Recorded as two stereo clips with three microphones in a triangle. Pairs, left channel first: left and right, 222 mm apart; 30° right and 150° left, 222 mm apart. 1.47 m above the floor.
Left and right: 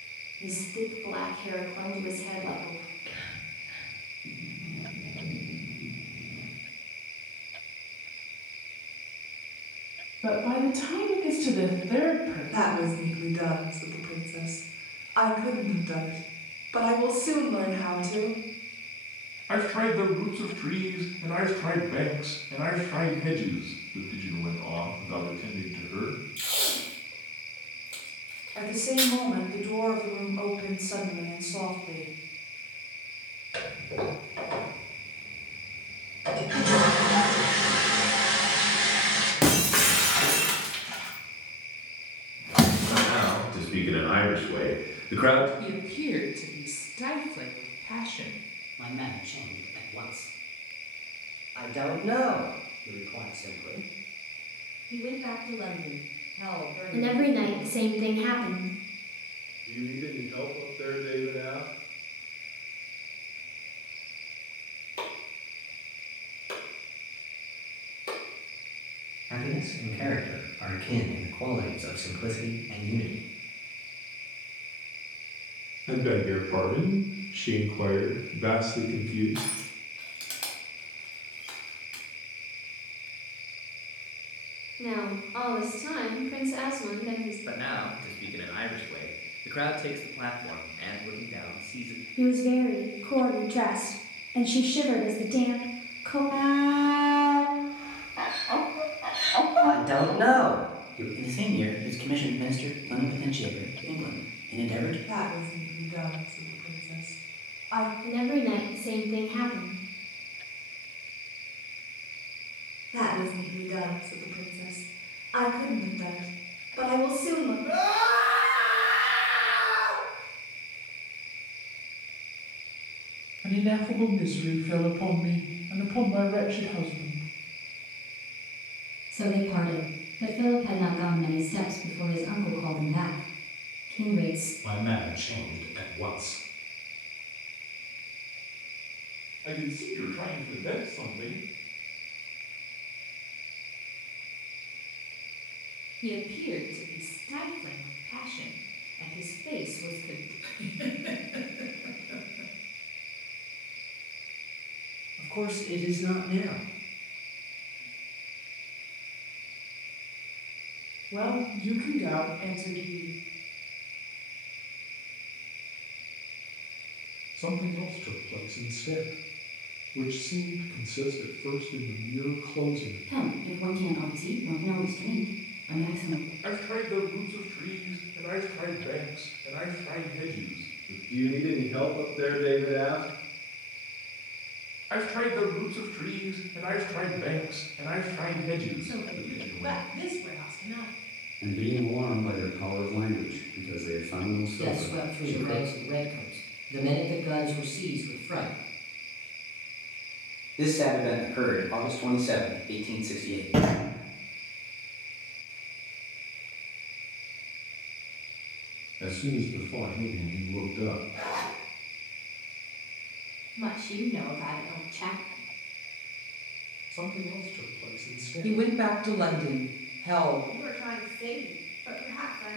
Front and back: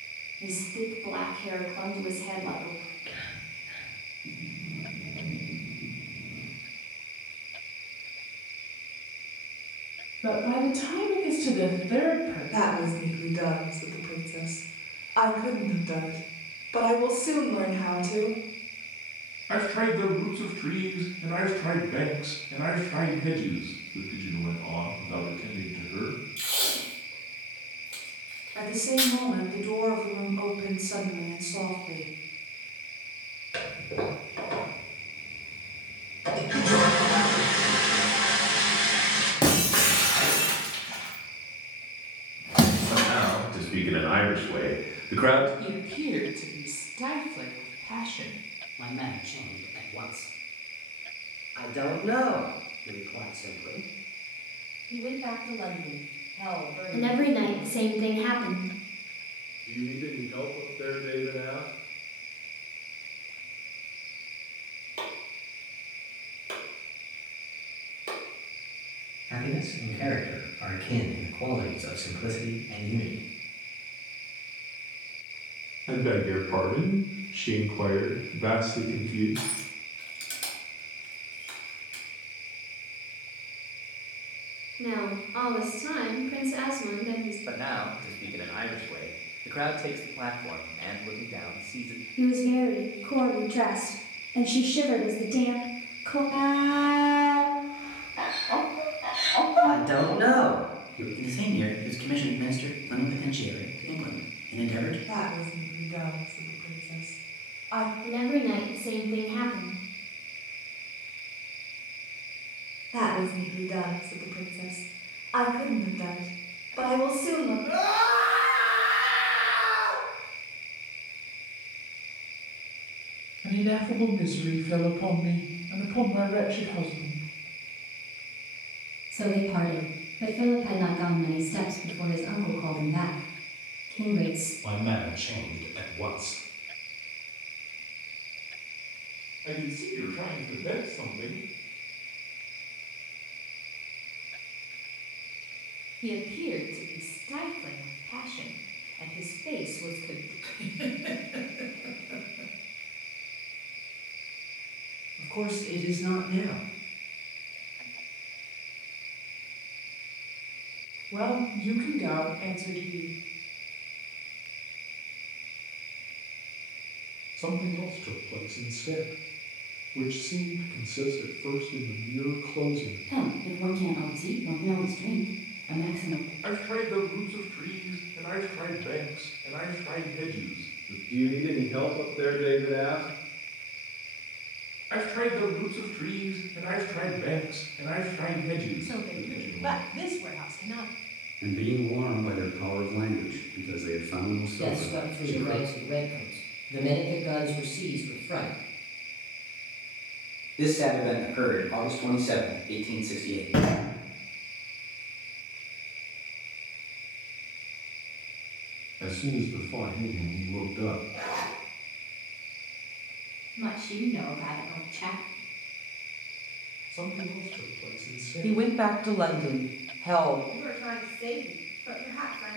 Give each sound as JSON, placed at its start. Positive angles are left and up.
{"t": 0.4, "sound": "a woman speaking", "azimuth_deg": 95, "distance_m": 1.0}
{"t": 2.8, "sound": "whispering", "azimuth_deg": -55, "distance_m": 0.6}
{"t": 4.2, "sound": "a sliding door", "azimuth_deg": 70, "distance_m": 0.9}
{"t": 10.2, "sound": "a woman speaking", "azimuth_deg": 5, "distance_m": 1.3}
{"t": 12.5, "sound": "a woman speaking", "azimuth_deg": -80, "distance_m": 0.7}
{"t": 19.5, "sound": "a man speaking", "azimuth_deg": 0, "distance_m": 1.4}
{"t": 26.4, "sound": "tape being pulled", "azimuth_deg": 10, "distance_m": 1.3}
{"t": 28.6, "sound": "a woman speaking", "azimuth_deg": 170, "distance_m": 0.8}
{"t": 33.5, "sound": "a toilet flushing", "azimuth_deg": -60, "distance_m": 0.9}
{"t": 39.4, "sound": "breaking glass", "azimuth_deg": -5, "distance_m": 0.6}
{"t": 42.9, "sound": "a man speaking", "azimuth_deg": 115, "distance_m": 0.5}
{"t": 45.6, "sound": "a woman speaking", "azimuth_deg": 95, "distance_m": 0.5}
{"t": 48.8, "sound": "a man speaking", "azimuth_deg": -75, "distance_m": 0.6}
{"t": 51.5, "sound": "a man speaking", "azimuth_deg": -25, "distance_m": 0.9}
{"t": 54.9, "sound": "a woman speaking", "azimuth_deg": 80, "distance_m": 1.1}
{"t": 56.9, "sound": "a woman speaking", "azimuth_deg": -55, "distance_m": 0.5}
{"t": 59.7, "sound": "a man speaking", "azimuth_deg": -70, "distance_m": 0.8}
{"t": 65.0, "sound": "chopping", "azimuth_deg": 120, "distance_m": 0.8}
{"t": 69.3, "sound": "a man speaking", "azimuth_deg": 10, "distance_m": 1.1}
{"t": 75.9, "sound": "a man speaking", "azimuth_deg": 75, "distance_m": 1.2}
{"t": 79.3, "sound": "crushing", "azimuth_deg": -5, "distance_m": 0.5}
{"t": 84.8, "sound": "a woman speaking", "azimuth_deg": 175, "distance_m": 0.6}
{"t": 87.5, "sound": "a man speaking", "azimuth_deg": 75, "distance_m": 0.5}
{"t": 92.2, "sound": "a woman speaking", "azimuth_deg": 20, "distance_m": 0.5}
{"t": 96.3, "sound": "a shout", "azimuth_deg": 5, "distance_m": 1.2}
{"t": 99.7, "sound": "a man speaking", "azimuth_deg": -175, "distance_m": 0.8}
{"t": 101.2, "sound": "a man speaking", "azimuth_deg": -25, "distance_m": 0.7}
{"t": 105.1, "sound": "a woman speaking", "azimuth_deg": 25, "distance_m": 1.0}
{"t": 108.0, "sound": "a woman speaking", "azimuth_deg": 40, "distance_m": 0.9}
{"t": 112.9, "sound": "a woman speaking", "azimuth_deg": -100, "distance_m": 0.7}
{"t": 117.7, "sound": "a scream", "azimuth_deg": -55, "distance_m": 0.8}
{"t": 123.4, "sound": "a woman speaking", "azimuth_deg": 5, "distance_m": 1.2}
{"t": 129.1, "sound": "a woman speaking", "azimuth_deg": 85, "distance_m": 1.3}
{"t": 134.6, "sound": "a man speaking", "azimuth_deg": 85, "distance_m": 1.0}
{"t": 139.4, "sound": "a man speaking", "azimuth_deg": 15, "distance_m": 1.0}
{"t": 146.0, "sound": "a woman speaking", "azimuth_deg": 70, "distance_m": 0.6}
{"t": 150.4, "sound": "a giggle", "azimuth_deg": 60, "distance_m": 0.8}
{"t": 155.2, "sound": "a man speaking", "azimuth_deg": 30, "distance_m": 0.8}
{"t": 161.1, "sound": "a woman speaking", "azimuth_deg": 60, "distance_m": 0.9}
{"t": 167.4, "sound": "a man speaking", "azimuth_deg": 80, "distance_m": 0.6}
{"t": 173.1, "sound": "a woman speaking", "azimuth_deg": -70, "distance_m": 0.8}
{"t": 176.4, "sound": "a man speaking", "azimuth_deg": 50, "distance_m": 0.9}
{"t": 181.1, "sound": "a man speaking", "azimuth_deg": 90, "distance_m": 0.6}
{"t": 184.9, "sound": "a man speaking", "azimuth_deg": -5, "distance_m": 1.1}
{"t": 188.8, "sound": "a woman speaking", "azimuth_deg": -120, "distance_m": 0.6}
{"t": 191.4, "sound": "a man speaking", "azimuth_deg": 150, "distance_m": 0.7}
{"t": 194.6, "sound": "a man speaking", "azimuth_deg": -80, "distance_m": 0.8}
{"t": 200.6, "sound": "a man speaking", "azimuth_deg": 15, "distance_m": 0.7}
{"t": 203.5, "sound": "a door slam", "azimuth_deg": -30, "distance_m": 0.5}
{"t": 209.0, "sound": "a man speaking", "azimuth_deg": 45, "distance_m": 1.0}
{"t": 211.1, "sound": "a zipper", "azimuth_deg": 25, "distance_m": 1.2}
{"t": 213.6, "sound": "a woman speaking", "azimuth_deg": 15, "distance_m": 1.2}
{"t": 216.9, "sound": "a man speaking", "azimuth_deg": 25, "distance_m": 0.9}
{"t": 218.4, "sound": "a woman speaking", "azimuth_deg": -125, "distance_m": 0.6}
{"t": 220.5, "sound": "a woman speaking", "azimuth_deg": -5, "distance_m": 1.2}